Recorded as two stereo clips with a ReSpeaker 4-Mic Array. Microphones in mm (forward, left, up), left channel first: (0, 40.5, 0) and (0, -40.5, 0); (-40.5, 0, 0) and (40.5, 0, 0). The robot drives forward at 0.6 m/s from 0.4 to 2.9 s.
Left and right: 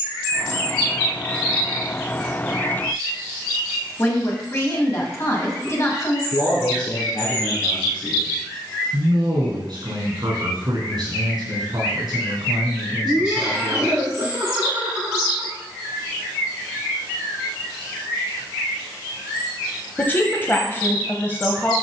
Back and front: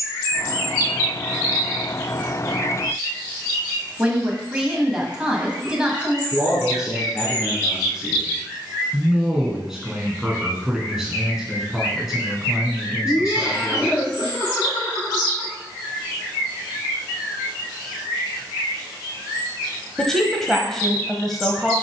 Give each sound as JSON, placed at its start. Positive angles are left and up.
{"t": 4.0, "sound": "a woman speaking", "azimuth_deg": 70, "distance_m": 1.7}
{"t": 6.3, "sound": "a man speaking", "azimuth_deg": 85, "distance_m": 3.0}
{"t": 8.9, "sound": "a man speaking", "azimuth_deg": -85, "distance_m": 2.5}
{"t": 13.0, "sound": "laughter", "azimuth_deg": -155, "distance_m": 3.0}
{"t": 20.0, "sound": "a woman speaking", "azimuth_deg": 100, "distance_m": 1.0}